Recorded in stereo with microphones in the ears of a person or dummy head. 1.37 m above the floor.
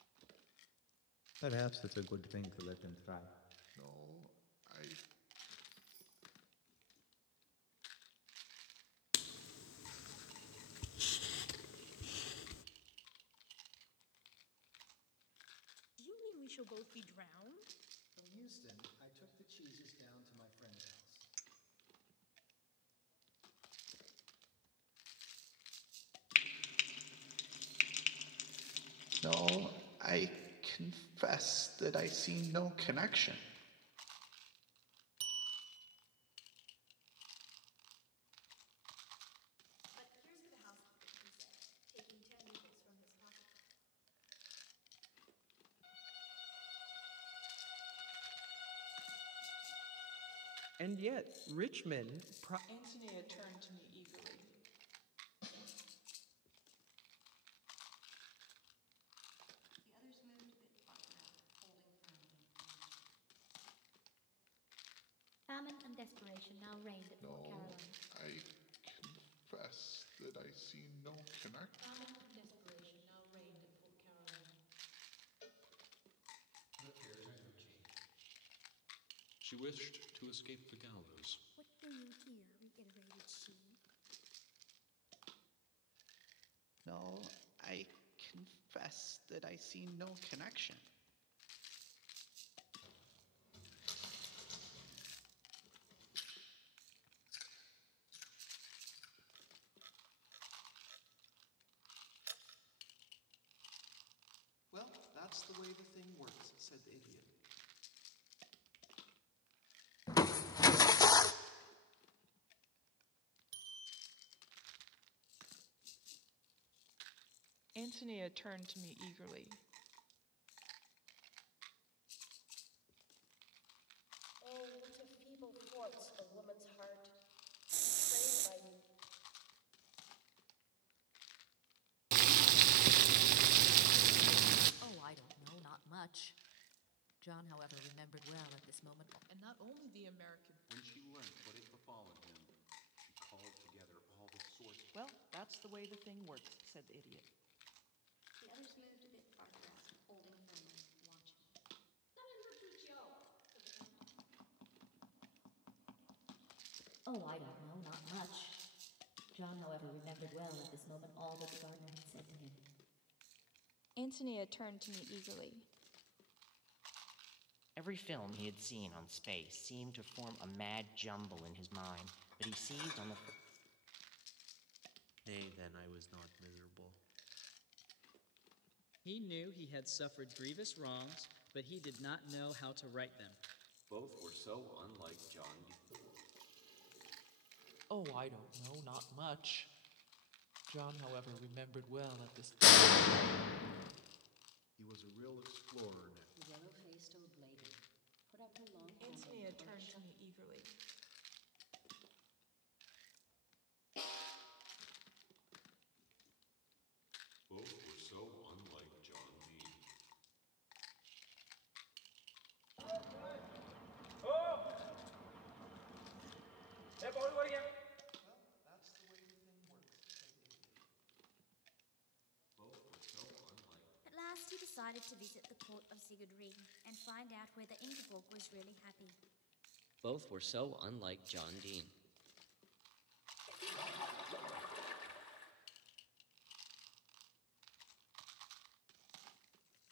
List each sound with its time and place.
1.4 s a man speaking: 55° left (ahead or behind), 0.5 m; by 3.4 s 45° left (ahead or behind), 1.3 m
3.8 s a man speaking: 65° right (ahead or behind), 1.2 m
5.7 s keys jangling: 50° right (ahead or behind), 7.5 m
9.1 s writing: 55° left (ahead or behind), 0.7 m
16.0 s a woman speaking: 50° left (ahead or behind), 0.7 m
18.2 s a man speaking: 80° left, 2.5 m
21.4 s a clink: 70° right (ahead or behind), 0.9 m
26.4 s frying: 35° left (ahead or behind), 0.8 m
29.2 s a man speaking: 25° right (ahead or behind), 1.8 m
35.2 s a bell: 30° right (ahead or behind), 3 m
40.0 s a woman speaking: 60° left (ahead or behind), 4 m
45.8 s a violin: 25° left (ahead or behind), 1.1 m
50.8 s a woman speaking: 35° right (ahead or behind), 0.6 m
52.7 s a woman speaking: 25° left (ahead or behind), 4 m
55.4 s a snare drum: 70° left (ahead or behind), 7.5 m
59.9 s a woman speaking: 5° left (ahead or behind), 8.5 m
65.5 s a woman speaking: 10° left (ahead or behind), 2.5 m
67.2 s a man speaking: 35° left (ahead or behind), 1.6 m
71.8 s a woman speaking: 40° right (ahead or behind), 7 m
75.4 s a cowbell: 35° left (ahead or behind), 2 m
76.8 s a man speaking: 10° right (ahead or behind), 9 m
79.4 s a man speaking: 60° left (ahead or behind), 1.6 m
81.6 s a woman speaking: 55° left (ahead or behind), 1.3 m
86.8 s a man speaking: 55° right (ahead or behind), 0.9 m
92.8 s a cupboard door: 30° left (ahead or behind), 6.5 m
96.2 s chewing: 65° left (ahead or behind), 4.5 m
99.3 s a camera shutter: 15° right (ahead or behind), 1.1 m
104.7 s a woman speaking: 75° left (ahead or behind), 3 m
110.1 s crushing: 20° left (ahead or behind), 0.5 m
113.5 s a bell: 50° right (ahead or behind), 7 m
117.8 s a woman speaking: 5° right (ahead or behind), 0.6 m
124.4 s a woman speaking: 45° left (ahead or behind), 5 m
127.7 s a hiss: 60° right (ahead or behind), 0.6 m
132.1 s boiling: 45° right (ahead or behind), 0.8 m
134.8 s a woman speaking: 65° left (ahead or behind), 0.7 m
139.3 s a woman speaking: 75° right (ahead or behind), 1.4 m
140.7 s a man speaking: 20° left (ahead or behind), 2.5 m
144.9 s a woman speaking: 10° right (ahead or behind), 1.0 m
148.4 s a woman speaking: 35° left (ahead or behind), 4.5 m
152.2 s a woman speaking: 40° left (ahead or behind), 5 m
153.8 s tapping: 65° left (ahead or behind), 1.5 m
157.1 s a woman speaking: 30° left (ahead or behind), 2 m
164.0 s a woman speaking: 20° left (ahead or behind), 0.5 m
167.8 s a man speaking: 5° left (ahead or behind), 1.0 m
172.3 s dishes clattering: 70° left (ahead or behind), 4 m
175.2 s a man speaking: 70° right (ahead or behind), 1.1 m
179.1 s a man speaking: 50° left (ahead or behind), 0.6 m
183.9 s a man speaking: 15° right (ahead or behind), 2.5 m
185.8 s a toilet flushing: 25° right (ahead or behind), 6 m
187.9 s a woman speaking: 45° right (ahead or behind), 1.1 m
192.6 s a door slam: 70° left (ahead or behind), 1.2 m
194.8 s a man speaking: 75° left (ahead or behind), 1.6 m
196.4 s a woman speaking: 20° right (ahead or behind), 3 m
199.0 s a woman speaking: 55° right (ahead or behind), 1.4 m
204.0 s a snare drum: 50° left (ahead or behind), 8.5 m
207.5 s a man speaking: 70° left (ahead or behind), 3.5 m
212.8 s a shout: 5° left (ahead or behind), 2 m
218.2 s a woman speaking: 15° right (ahead or behind), 8 m
222.6 s a man speaking: 15° left (ahead or behind), 8.5 m
224.1 s a woman speaking: 50° left (ahead or behind), 1.1 m
230.0 s a man speaking: 35° right (ahead or behind), 0.8 m
233.5 s a splash: 30° left (ahead or behind), 3 m